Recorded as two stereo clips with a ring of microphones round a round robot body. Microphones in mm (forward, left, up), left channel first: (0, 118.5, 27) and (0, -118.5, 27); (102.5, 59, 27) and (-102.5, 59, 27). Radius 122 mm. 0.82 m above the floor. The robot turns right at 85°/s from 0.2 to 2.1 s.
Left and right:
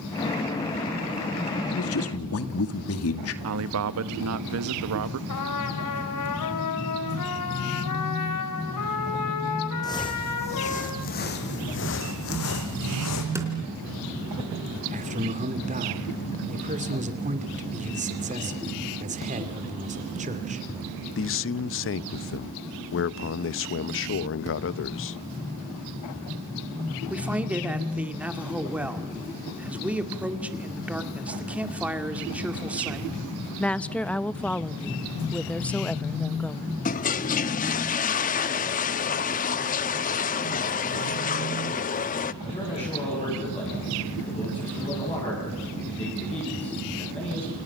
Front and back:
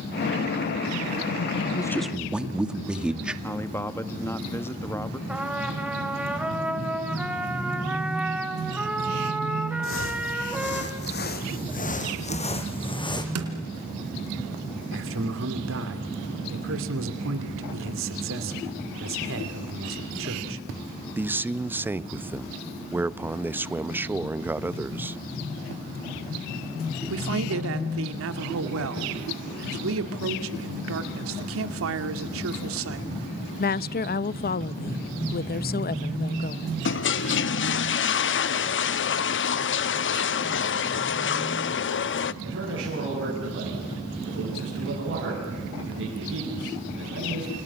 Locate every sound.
1.7 s a man speaking: 60° left, 2 m; by 3.3 s 95° left, 2 m
3.4 s a man speaking: 80° right, 0.9 m
5.3 s a trumpet: 95° left, 3.5 m
9.8 s footsteps: 15° left, 3 m; by 13.2 s 70° left, 3.5 m
13.3 s a drawer: 170° right, 3.5 m
14.9 s a man speaking: 150° right, 2.5 m
21.2 s a man speaking: 100° left, 0.7 m
27.1 s a man speaking: 175° right, 2 m
33.6 s a woman speaking: 5° left, 0.6 m
36.9 s a toilet flushing: 30° left, 0.7 m
42.4 s a man speaking: 155° left, 8 m